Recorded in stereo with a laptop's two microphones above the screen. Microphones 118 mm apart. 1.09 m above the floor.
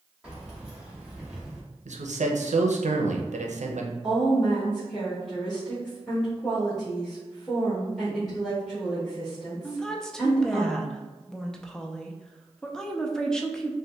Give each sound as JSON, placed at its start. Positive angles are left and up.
{"t": 0.2, "sound": "keys jangling", "side_deg": -10, "distance_m": 1.8}
{"t": 1.9, "sound": "a man speaking", "side_deg": -85, "distance_m": 0.5}
{"t": 4.0, "sound": "a woman speaking", "side_deg": 5, "distance_m": 1.7}
{"t": 9.6, "sound": "a woman speaking", "side_deg": 5, "distance_m": 0.5}